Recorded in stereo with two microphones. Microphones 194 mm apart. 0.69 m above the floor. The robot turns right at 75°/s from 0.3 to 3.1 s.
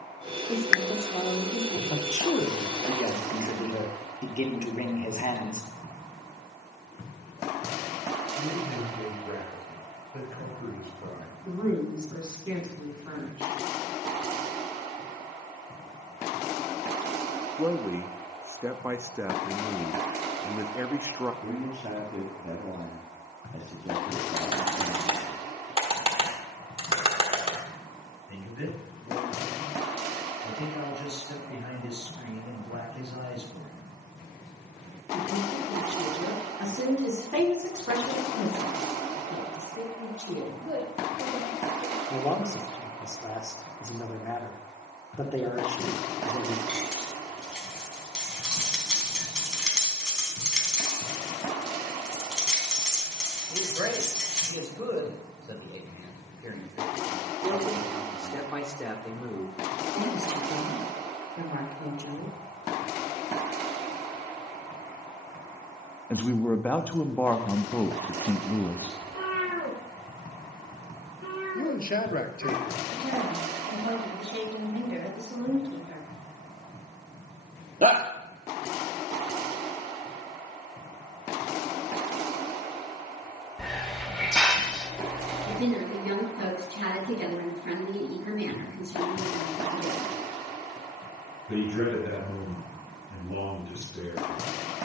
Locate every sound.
0.5 s a woman speaking: 25° right, 1.3 m; by 1.8 s 75° left, 1.3 m
1.9 s a man speaking: 35° left, 1.2 m; by 5.7 s 125° left, 1.2 m
8.4 s a man speaking: 55° right (ahead or behind), 3 m
11.4 s a woman speaking: 25° right (ahead or behind), 5 m
17.6 s a man speaking: 15° right (ahead or behind), 0.5 m
21.4 s a man speaking: 40° right (ahead or behind), 1.5 m
24.4 s typing on a keyboard: 30° right (ahead or behind), 1.8 m
28.3 s a man speaking: 70° right (ahead or behind), 5 m
35.1 s a woman speaking: 40° right (ahead or behind), 6 m
40.6 s a woman speaking: 60° right (ahead or behind), 2.5 m
42.1 s a man speaking: 10° left (ahead or behind), 1.3 m
46.7 s cutlery clinking: 5° right (ahead or behind), 3 m
53.5 s a man speaking: 20° right (ahead or behind), 2.5 m
57.4 s a man speaking: centre (ahead or behind), 2 m
59.9 s a woman speaking: 65° right (ahead or behind), 2 m
66.1 s a man speaking: 10° left (ahead or behind), 0.6 m
69.0 s a cat meowing: 65° right (ahead or behind), 4.5 m
71.5 s a man speaking: 55° left (ahead or behind), 0.9 m
72.9 s a woman speaking: 75° right (ahead or behind), 4 m
77.8 s a shout: 45° right (ahead or behind), 1.4 m
83.6 s a hiss: centre (ahead or behind), 2.5 m
85.5 s a woman speaking: 65° right (ahead or behind), 5.5 m
91.5 s a man speaking: 80° right, 4.5 m